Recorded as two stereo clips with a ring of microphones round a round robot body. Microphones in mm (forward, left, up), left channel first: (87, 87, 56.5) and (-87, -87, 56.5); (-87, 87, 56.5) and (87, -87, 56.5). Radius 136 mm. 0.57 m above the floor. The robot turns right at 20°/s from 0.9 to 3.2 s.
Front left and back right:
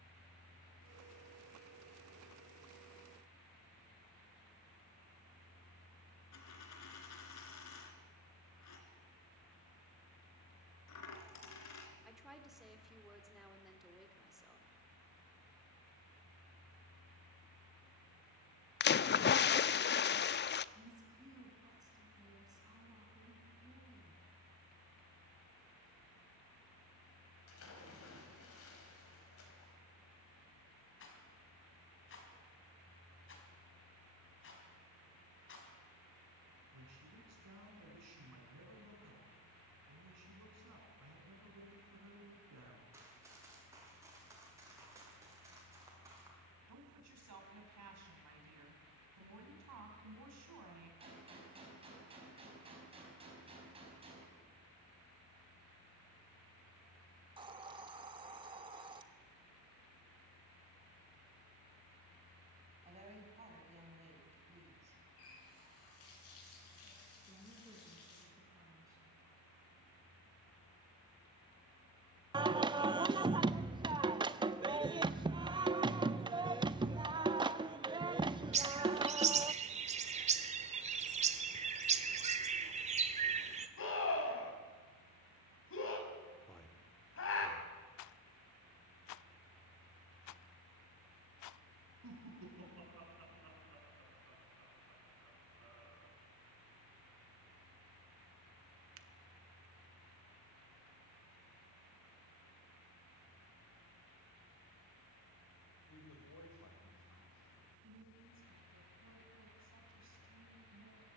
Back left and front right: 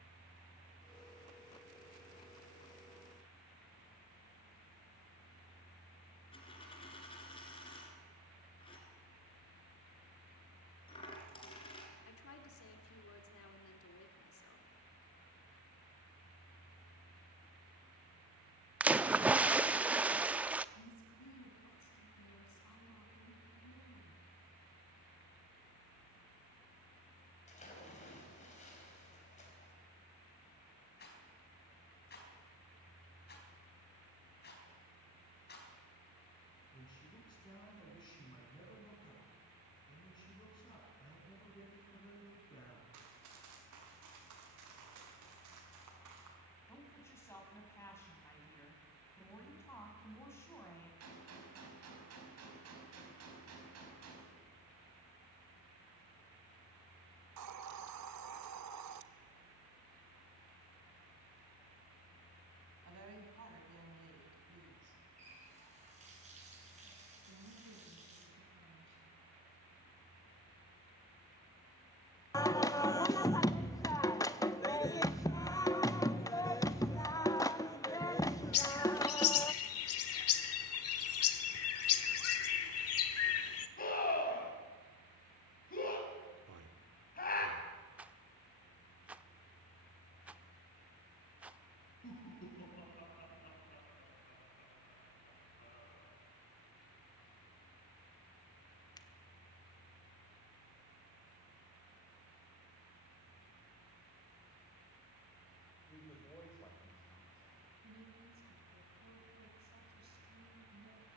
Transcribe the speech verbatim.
I tried to say a few words now and then to wake myself. Must be an extra pair of skywalker clothing. When she looks down, I wish she might never look up. And when she looks up, I'm ever ready for her to look down. Don't put yourself in a passion, my dear. The more you talk, the more sure I am. A very hard young lady to please. The only business is to find you. Who's your voice, Doctor? Means that your poor folks ought to stay in America.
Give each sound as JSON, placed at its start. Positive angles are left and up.
{"t": 6.3, "sound": "a dropped coin", "azimuth_deg": 65, "distance_m": 3.0}
{"t": 12.1, "sound": "a woman speaking", "azimuth_deg": 135, "distance_m": 1.9}
{"t": 18.8, "sound": "a splash", "azimuth_deg": 35, "distance_m": 0.6}
{"t": 20.8, "sound": "a woman speaking", "azimuth_deg": 150, "distance_m": 5.0}
{"t": 27.5, "sound": "a splash", "azimuth_deg": 75, "distance_m": 4.5}
{"t": 31.0, "sound": "a rattle", "azimuth_deg": 85, "distance_m": 4.5}
{"t": 36.7, "sound": "a man speaking", "azimuth_deg": -150, "distance_m": 8.0}
{"t": 42.9, "sound": "running footsteps", "azimuth_deg": -55, "distance_m": 6.0}
{"t": 46.7, "sound": "a woman speaking", "azimuth_deg": -145, "distance_m": 5.0}
{"t": 51.0, "sound": "a gunshot", "azimuth_deg": -65, "distance_m": 5.0}
{"t": 57.4, "sound": "a hiss", "azimuth_deg": -65, "distance_m": 0.9}
{"t": 62.9, "sound": "a woman speaking", "azimuth_deg": -70, "distance_m": 5.0}
{"t": 65.2, "sound": "a running tap", "azimuth_deg": 20, "distance_m": 5.5}
{"t": 67.2, "sound": "a woman speaking", "azimuth_deg": -60, "distance_m": 8.5}
{"t": 72.3, "sound": "singing", "azimuth_deg": -170, "distance_m": 0.7}
{"t": 78.5, "sound": "a bird", "azimuth_deg": 160, "distance_m": 1.1}
{"t": 83.8, "sound": "a scream", "azimuth_deg": 80, "distance_m": 4.5}
{"t": 86.5, "sound": "a man speaking", "azimuth_deg": -45, "distance_m": 1.5}
{"t": 88.0, "sound": "a rattle", "azimuth_deg": 40, "distance_m": 0.5}
{"t": 92.0, "sound": "laughter", "azimuth_deg": -170, "distance_m": 6.5}
{"t": 99.0, "sound": "a finger snap", "azimuth_deg": -155, "distance_m": 1.2}
{"t": 105.9, "sound": "a woman speaking", "azimuth_deg": 55, "distance_m": 3.5}
{"t": 107.8, "sound": "a woman speaking", "azimuth_deg": -95, "distance_m": 4.5}